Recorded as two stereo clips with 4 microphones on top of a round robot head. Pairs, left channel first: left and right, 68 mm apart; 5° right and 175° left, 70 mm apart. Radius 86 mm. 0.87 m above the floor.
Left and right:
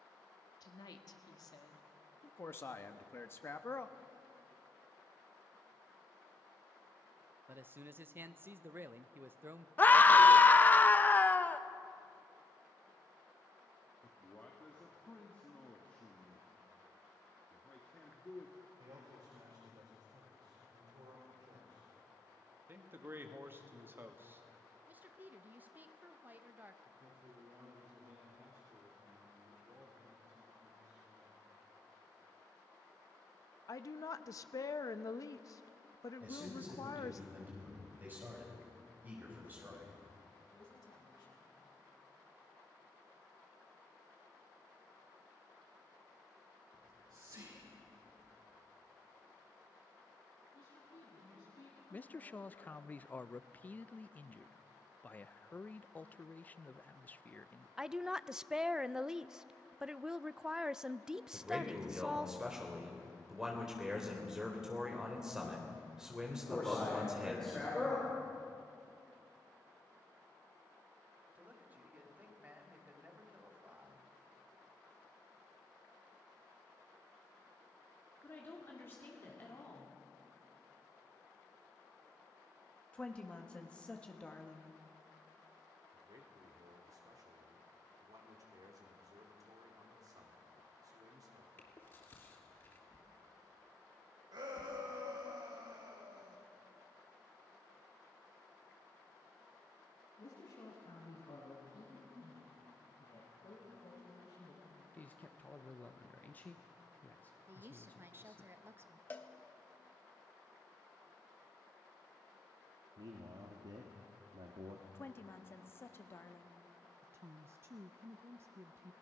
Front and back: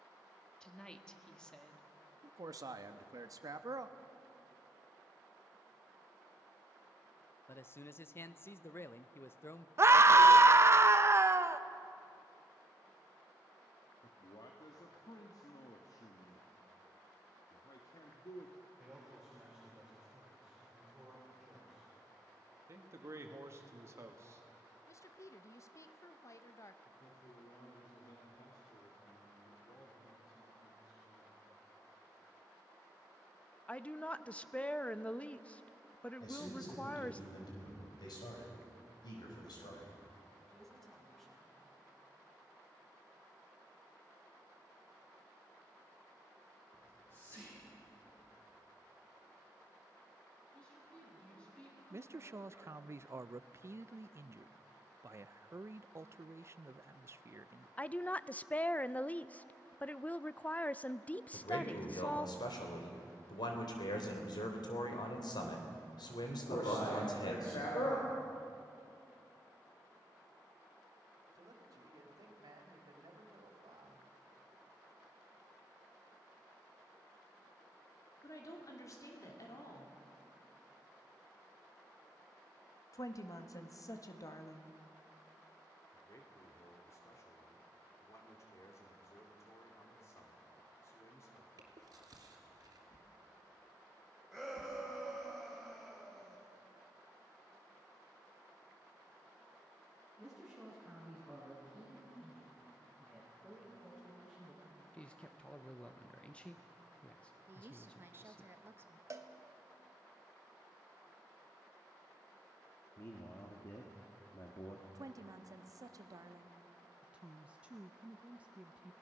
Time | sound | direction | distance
0.6 | a woman speaking | 70° left | 1.7 m
2.2 | a man speaking | 140° left | 1.0 m
7.5 | a man speaking | 50° right | 0.7 m
9.8 | a scream | 140° left | 1.1 m
14.0 | a man speaking | 15° left | 1.4 m
18.8 | a man speaking | 105° right | 4 m
22.7 | a man speaking | 145° right | 2 m
24.9 | a woman speaking | 35° right | 1.0 m
26.9 | a man speaking | 40° right | 3 m
33.7 | a woman speaking | 60° left | 0.9 m
36.2 | a man speaking | 25° right | 5.5 m
40.5 | a woman speaking | 80° left | 6 m
46.7 | whispering | 70° right | 9.5 m
50.5 | a woman speaking | 65° left | 9 m
51.9 | a man speaking | 145° left | 0.6 m
57.8 | a woman speaking | 30° right | 0.5 m
61.3 | a man speaking | 10° right | 3.5 m
66.3 | a man speaking | 5° left | 4.5 m
71.3 | a man speaking | 160° right | 3 m
78.2 | a woman speaking | 25° left | 3 m
82.9 | a woman speaking | 15° left | 1.7 m
85.9 | a man speaking | 60° right | 2.5 m
91.6 | chewing | 145° left | 3 m
92.9 | a whoosh | 5° right | 2.5 m
94.3 | a shout | 95° right | 5.5 m
100.2 | a man speaking | 80° left | 9 m
104.9 | a man speaking | 50° left | 1.0 m
107.5 | a woman speaking | 140° right | 1.2 m
109.1 | a cowbell | 145° left | 1.5 m
113.0 | a man speaking | 65° right | 1.7 m
114.9 | a woman speaking | 140° left | 1.4 m
117.0 | a woman speaking | 125° right | 0.7 m